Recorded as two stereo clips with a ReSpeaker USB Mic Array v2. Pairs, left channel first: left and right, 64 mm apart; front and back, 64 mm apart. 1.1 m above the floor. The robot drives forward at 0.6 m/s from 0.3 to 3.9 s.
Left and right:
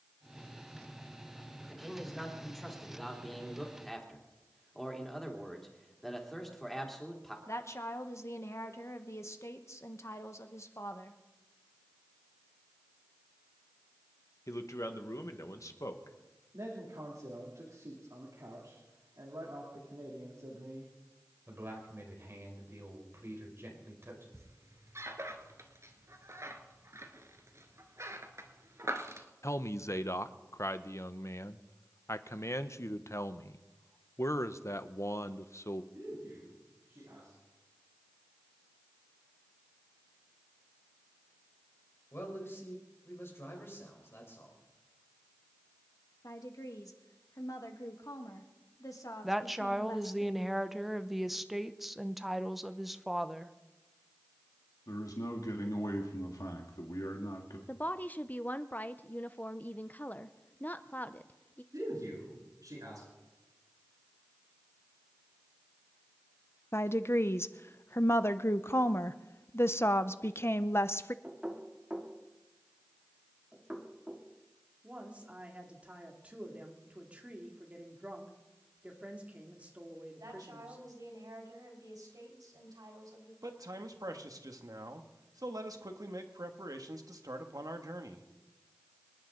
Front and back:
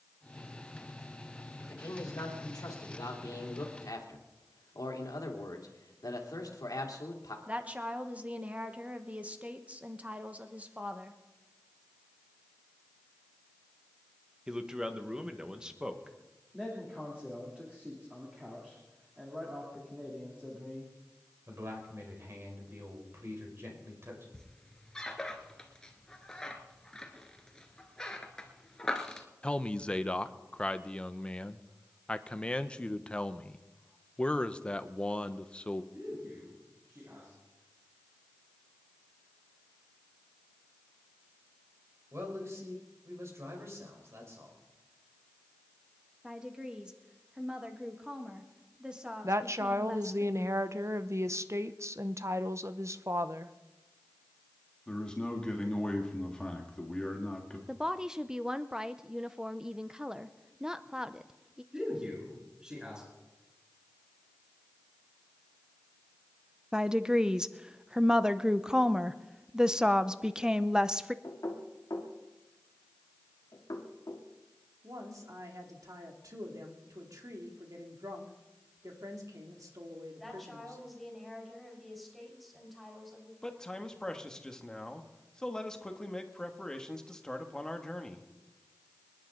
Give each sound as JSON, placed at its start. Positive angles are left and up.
{"t": 1.6, "sound": "a man speaking", "azimuth_deg": 5, "distance_m": 4.0}
{"t": 7.5, "sound": "a woman speaking", "azimuth_deg": 115, "distance_m": 1.2}
{"t": 14.5, "sound": "a man speaking", "azimuth_deg": 105, "distance_m": 1.3}
{"t": 16.5, "sound": "a man speaking", "azimuth_deg": -105, "distance_m": 3.0}
{"t": 21.5, "sound": "a man speaking", "azimuth_deg": -135, "distance_m": 4.0}
{"t": 24.3, "sound": "a squeak", "azimuth_deg": -80, "distance_m": 1.6}
{"t": 29.4, "sound": "a man speaking", "azimuth_deg": 70, "distance_m": 0.7}
{"t": 35.9, "sound": "a man speaking", "azimuth_deg": -130, "distance_m": 8.5}
{"t": 42.1, "sound": "a man speaking", "azimuth_deg": 140, "distance_m": 4.5}
{"t": 46.2, "sound": "a woman speaking", "azimuth_deg": 105, "distance_m": 1.7}
{"t": 49.2, "sound": "a woman speaking", "azimuth_deg": -175, "distance_m": 0.7}
{"t": 54.9, "sound": "a man speaking", "azimuth_deg": 75, "distance_m": 1.8}
{"t": 57.7, "sound": "a woman speaking", "azimuth_deg": 110, "distance_m": 0.6}
{"t": 61.7, "sound": "a man speaking", "azimuth_deg": -105, "distance_m": 8.0}
{"t": 66.7, "sound": "a woman speaking", "azimuth_deg": 105, "distance_m": 0.6}
{"t": 71.2, "sound": "knocking", "azimuth_deg": -15, "distance_m": 1.7}
{"t": 74.8, "sound": "a woman speaking", "azimuth_deg": -160, "distance_m": 2.5}
{"t": 80.2, "sound": "a woman speaking", "azimuth_deg": -90, "distance_m": 5.0}
{"t": 83.4, "sound": "a man speaking", "azimuth_deg": -80, "distance_m": 1.4}